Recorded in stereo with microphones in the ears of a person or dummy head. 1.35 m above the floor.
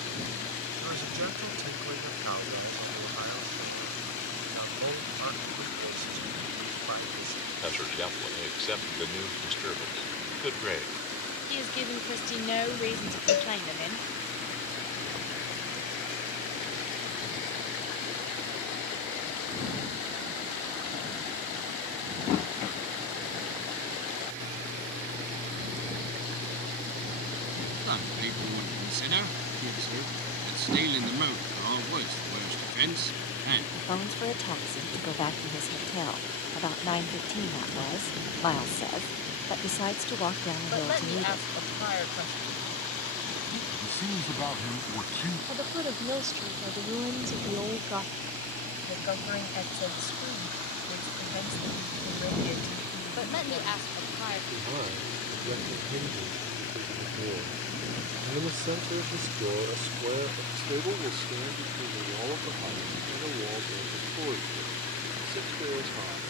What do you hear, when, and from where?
0.8 s a man speaking: 75° right (ahead or behind)
7.6 s a man speaking: 5° left (ahead or behind)
11.5 s a woman speaking: 40° left (ahead or behind)
13.3 s a cowbell: 65° left (ahead or behind)
27.9 s a man speaking: 55° right (ahead or behind)
33.7 s a woman speaking: 25° left (ahead or behind)
40.7 s a man speaking: 65° left (ahead or behind)
43.7 s a man speaking: 10° left (ahead or behind)
45.5 s a woman speaking: 15° right (ahead or behind)
48.9 s a woman speaking: 45° left (ahead or behind)
53.2 s a man speaking: 85° left
54.5 s a man speaking: 35° right (ahead or behind)
60.5 s a man speaking: 25° right (ahead or behind)